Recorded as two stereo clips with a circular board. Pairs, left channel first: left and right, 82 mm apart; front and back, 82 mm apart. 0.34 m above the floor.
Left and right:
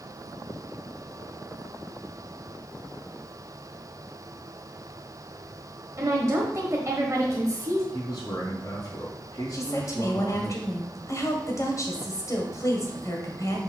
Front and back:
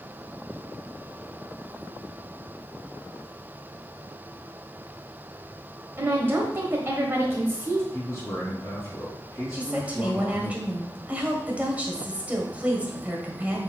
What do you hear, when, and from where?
6.0 s a woman speaking: 125° right, 1.2 m
7.9 s a man speaking: 50° left, 3.5 m
9.5 s a woman speaking: 115° left, 1.7 m